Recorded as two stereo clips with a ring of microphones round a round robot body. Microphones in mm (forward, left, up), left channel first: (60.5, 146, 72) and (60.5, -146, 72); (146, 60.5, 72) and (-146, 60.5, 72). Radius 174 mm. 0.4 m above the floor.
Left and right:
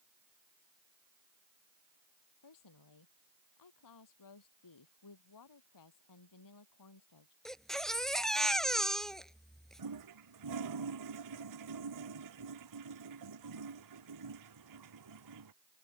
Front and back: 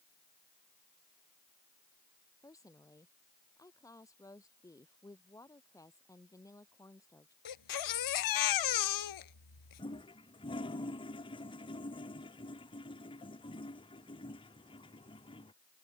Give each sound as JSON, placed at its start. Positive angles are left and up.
{"t": 2.4, "sound": "a woman speaking", "azimuth_deg": 80}
{"t": 7.5, "sound": "a baby crying", "azimuth_deg": 0}
{"t": 9.8, "sound": "a toilet flushing", "azimuth_deg": -75}